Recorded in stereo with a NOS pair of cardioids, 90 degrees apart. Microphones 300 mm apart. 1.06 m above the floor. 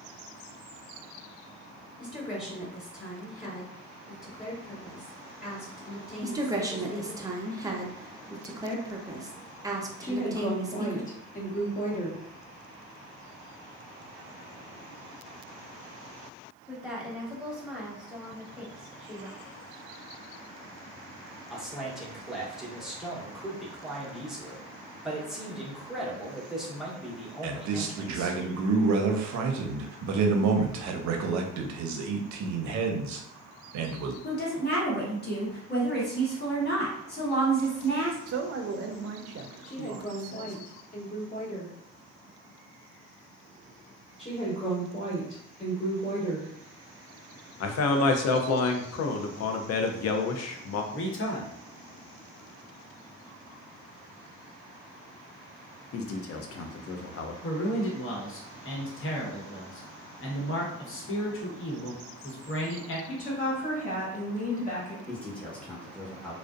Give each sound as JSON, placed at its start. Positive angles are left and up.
{"t": 2.0, "sound": "a woman speaking", "azimuth_deg": 20, "distance_m": 1.2}
{"t": 6.2, "sound": "a woman speaking", "azimuth_deg": -10, "distance_m": 0.6}
{"t": 10.0, "sound": "a woman speaking", "azimuth_deg": 25, "distance_m": 0.9}
{"t": 16.7, "sound": "a woman speaking", "azimuth_deg": -5, "distance_m": 1.0}
{"t": 21.5, "sound": "a man speaking", "azimuth_deg": 0, "distance_m": 0.8}
{"t": 27.4, "sound": "a man speaking", "azimuth_deg": -70, "distance_m": 0.6}
{"t": 34.2, "sound": "a woman speaking", "azimuth_deg": 35, "distance_m": 1.3}
{"t": 38.3, "sound": "a man speaking", "azimuth_deg": -55, "distance_m": 0.6}
{"t": 39.6, "sound": "a woman speaking", "azimuth_deg": 30, "distance_m": 1.0}
{"t": 44.2, "sound": "a woman speaking", "azimuth_deg": 20, "distance_m": 1.1}
{"t": 47.6, "sound": "a man speaking", "azimuth_deg": 60, "distance_m": 0.5}
{"t": 50.9, "sound": "a man speaking", "azimuth_deg": 45, "distance_m": 0.9}
{"t": 55.9, "sound": "a man speaking", "azimuth_deg": 55, "distance_m": 0.5}
{"t": 57.4, "sound": "a man speaking", "azimuth_deg": 45, "distance_m": 1.0}
{"t": 63.1, "sound": "a woman speaking", "azimuth_deg": 25, "distance_m": 1.4}
{"t": 65.1, "sound": "a man speaking", "azimuth_deg": 5, "distance_m": 0.9}